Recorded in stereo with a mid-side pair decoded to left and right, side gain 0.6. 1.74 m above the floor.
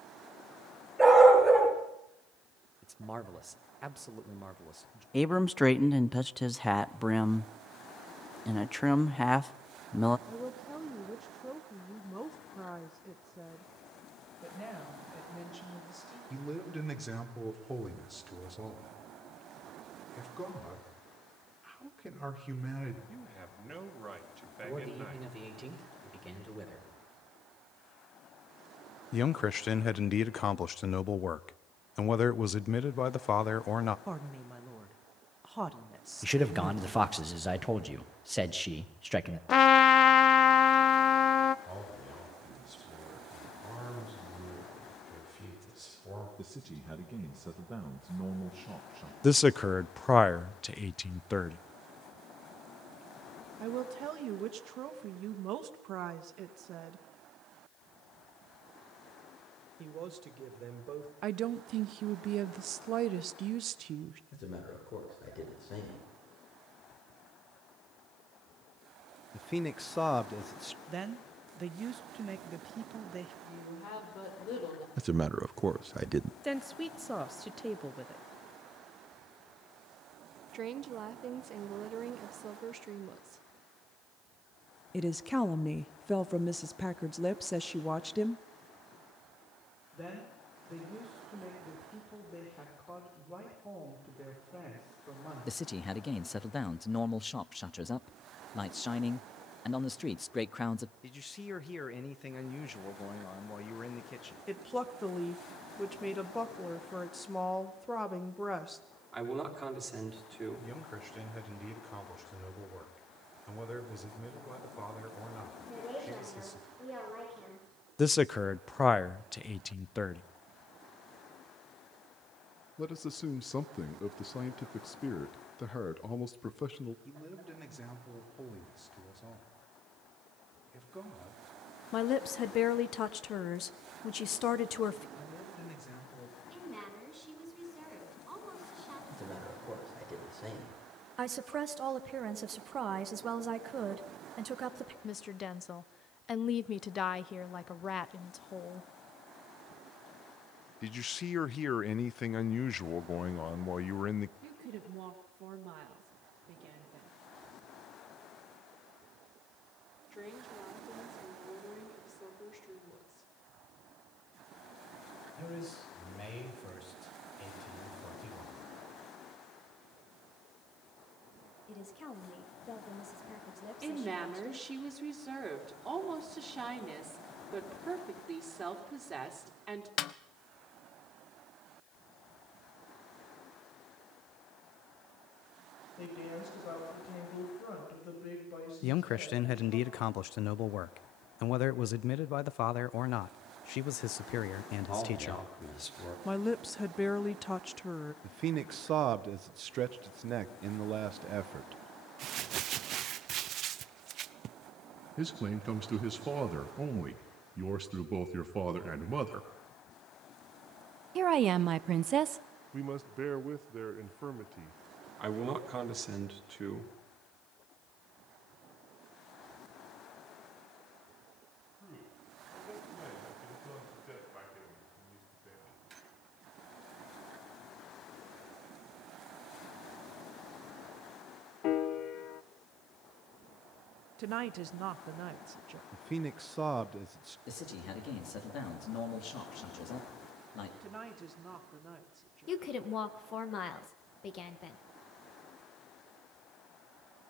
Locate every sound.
1.0 s a dog barking: straight ahead, 8.5 m
2.8 s a man speaking: 10° right, 1.7 m
5.1 s a man speaking: 10° left, 0.9 m
10.3 s a woman speaking: straight ahead, 1.4 m
14.4 s a woman speaking: 5° left, 7.5 m
16.3 s a man speaking: straight ahead, 5 m
23.1 s a man speaking: 15° right, 4 m
24.6 s a man speaking: straight ahead, 6.5 m
29.1 s a man speaking: 45° left, 0.7 m
34.1 s a woman speaking: 5° right, 1.9 m
36.2 s a man speaking: 5° left, 1.6 m
39.5 s a trumpet: 45° left, 0.7 m
41.6 s a man speaking: 20° left, 7 m
46.4 s a man speaking: 10° right, 2.5 m
49.2 s a man speaking: 25° left, 0.7 m
53.6 s a woman speaking: 60° right, 2.5 m
59.8 s a man speaking: 50° right, 3 m
61.2 s a woman speaking: 55° right, 1.2 m
64.3 s a man speaking: 55° left, 6.5 m
69.3 s a man speaking: 10° left, 0.8 m
70.9 s a man speaking: 35° right, 2.0 m
73.4 s a woman speaking: 65° left, 7 m
75.0 s a man speaking: 25° right, 0.5 m
76.4 s a woman speaking: straight ahead, 1.1 m
80.5 s a woman speaking: 45° right, 1.3 m
84.9 s a woman speaking: 10° left, 0.9 m
89.9 s a man speaking: 20° left, 6.5 m
95.5 s a man speaking: 20° left, 0.6 m
101.0 s a man speaking: 30° left, 1.5 m
104.5 s a woman speaking: 15° left, 2.5 m
109.1 s a man speaking: 15° right, 5.5 m
110.6 s a man speaking: 15° left, 5.5 m
115.7 s a woman speaking: 15° left, 9.5 m
118.0 s a man speaking: 25° left, 0.8 m
122.8 s a man speaking: 30° left, 1.5 m
127.0 s a man speaking: 5° left, 4.5 m
131.9 s a woman speaking: 55° left, 1.5 m
135.2 s a man speaking: 40° left, 6.5 m
136.5 s a woman speaking: 10° right, 8.5 m
139.1 s a man speaking: 10° left, 9 m
141.2 s a woman speaking: 40° right, 2.5 m
145.0 s a woman speaking: 40° left, 1.0 m
150.8 s a man speaking: 45° left, 0.6 m
154.4 s a woman speaking: 70° right, 2 m
160.1 s a woman speaking: 10° left, 6 m
165.4 s a man speaking: 30° left, 8.5 m
171.7 s a woman speaking: 35° left, 3.5 m
173.8 s a woman speaking: 25° right, 4.5 m
180.0 s a snare drum: 55° left, 0.7 m
186.0 s a woman speaking: 60° left, 7.5 m
188.8 s a man speaking: 70° left, 0.5 m
194.9 s a man speaking: 35° left, 4.5 m
196.2 s a woman speaking: 15° left, 0.5 m
198.2 s a man speaking: 50° right, 1.3 m
202.2 s crumpling: 55° right, 0.8 m
205.2 s a man speaking: 25° right, 1.9 m
211.2 s a woman speaking: 45° right, 0.9 m
212.7 s a man speaking: 40° right, 1.2 m
215.2 s a man speaking: 30° right, 2.5 m
221.8 s a man speaking: 10° left, 9.5 m
225.9 s a squeak: 30° right, 4.5 m
231.6 s a piano: 60° left, 0.8 m
234.2 s a woman speaking: 65° right, 1.0 m
235.9 s a man speaking: 15° right, 1.0 m
237.5 s a man speaking: 65° left, 4.5 m
240.8 s a woman speaking: 20° right, 3 m
242.5 s a woman speaking: 50° left, 2 m